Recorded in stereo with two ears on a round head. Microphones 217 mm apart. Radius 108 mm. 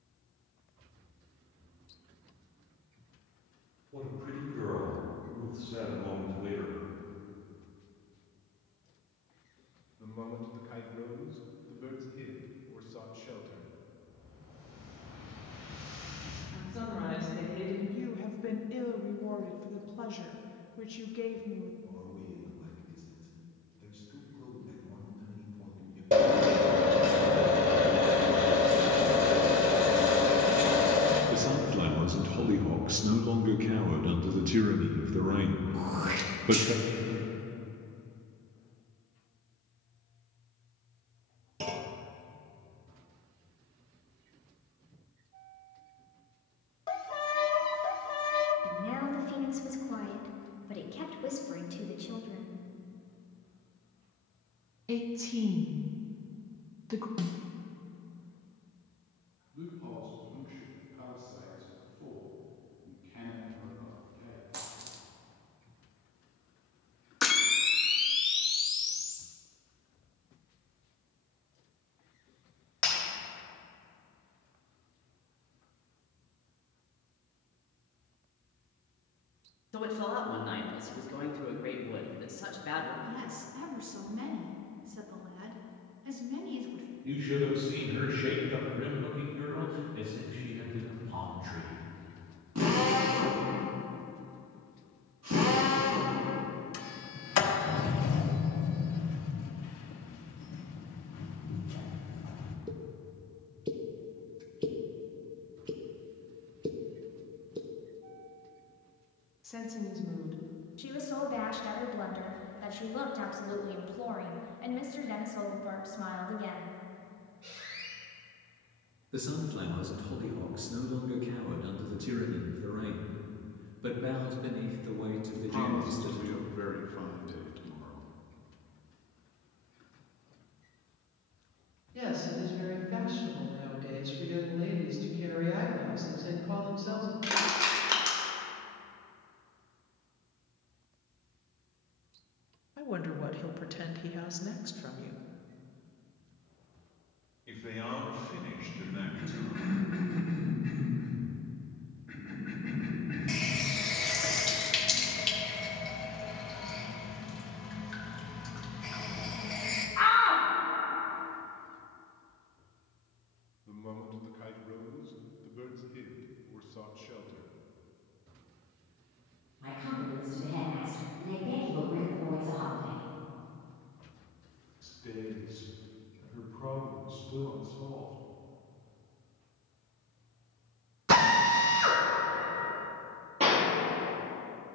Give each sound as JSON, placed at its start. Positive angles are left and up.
{"t": 3.9, "sound": "a man speaking", "side_deg": -45, "distance_m": 3.5}
{"t": 10.0, "sound": "a man speaking", "side_deg": 15, "distance_m": 1.7}
{"t": 14.1, "sound": "an explosion", "side_deg": -80, "distance_m": 2.5}
{"t": 16.5, "sound": "a woman speaking", "side_deg": 10, "distance_m": 3.0}
{"t": 17.9, "sound": "a woman speaking", "side_deg": 50, "distance_m": 0.8}
{"t": 21.9, "sound": "a man speaking", "side_deg": 10, "distance_m": 3.0}
{"t": 26.1, "sound": "a drill", "side_deg": -35, "distance_m": 1.7}
{"t": 31.3, "sound": "a man speaking", "side_deg": -35, "distance_m": 0.7}
{"t": 35.7, "sound": "throat clearing", "side_deg": -70, "distance_m": 0.8}
{"t": 41.6, "sound": "a clunk", "side_deg": -30, "distance_m": 0.6}
{"t": 46.9, "sound": "a violin", "side_deg": 20, "distance_m": 0.5}
{"t": 48.6, "sound": "a woman speaking", "side_deg": 30, "distance_m": 1.3}
{"t": 54.9, "sound": "a woman speaking", "side_deg": -15, "distance_m": 1.0}
{"t": 57.2, "sound": "a snare drum", "side_deg": -20, "distance_m": 0.6}
{"t": 59.5, "sound": "a man speaking", "side_deg": -75, "distance_m": 2.0}
{"t": 64.5, "sound": "a dropped coin", "side_deg": -45, "distance_m": 0.6}
{"t": 67.2, "sound": "a camera shutter", "side_deg": 0, "distance_m": 0.8}
{"t": 72.8, "sound": "breaking glass", "side_deg": 5, "distance_m": 3.0}
{"t": 79.7, "sound": "a man speaking", "side_deg": 40, "distance_m": 1.1}
{"t": 83.0, "sound": "a woman speaking", "side_deg": -55, "distance_m": 1.1}
{"t": 87.0, "sound": "a man speaking", "side_deg": -45, "distance_m": 1.4}
{"t": 92.5, "sound": "a drill", "side_deg": -75, "distance_m": 1.7}
{"t": 96.7, "sound": "a sliding door", "side_deg": 65, "distance_m": 1.5}
{"t": 102.7, "sound": "a pop", "side_deg": -20, "distance_m": 0.6}
{"t": 109.4, "sound": "a woman speaking", "side_deg": 0, "distance_m": 1.6}
{"t": 110.8, "sound": "a woman speaking", "side_deg": 70, "distance_m": 1.8}
{"t": 117.4, "sound": "a squeak", "side_deg": -50, "distance_m": 3.5}
{"t": 119.1, "sound": "a man speaking", "side_deg": -50, "distance_m": 1.3}
{"t": 125.3, "sound": "a man speaking", "side_deg": 65, "distance_m": 1.4}
{"t": 131.9, "sound": "a woman speaking", "side_deg": -40, "distance_m": 3.5}
{"t": 137.2, "sound": "crushing", "side_deg": -15, "distance_m": 1.4}
{"t": 142.8, "sound": "a woman speaking", "side_deg": 45, "distance_m": 0.9}
{"t": 147.5, "sound": "a man speaking", "side_deg": 10, "distance_m": 2.5}
{"t": 148.8, "sound": "a cough", "side_deg": -5, "distance_m": 3.0}
{"t": 153.3, "sound": "a running tap", "side_deg": 0, "distance_m": 1.0}
{"t": 160.0, "sound": "a shout", "side_deg": 10, "distance_m": 2.5}
{"t": 163.7, "sound": "a man speaking", "side_deg": 30, "distance_m": 1.1}
{"t": 169.6, "sound": "a woman speaking", "side_deg": -75, "distance_m": 3.5}
{"t": 174.8, "sound": "a man speaking", "side_deg": 30, "distance_m": 3.0}
{"t": 181.1, "sound": "a drill", "side_deg": -60, "distance_m": 1.9}
{"t": 183.4, "sound": "a gunshot", "side_deg": -25, "distance_m": 1.2}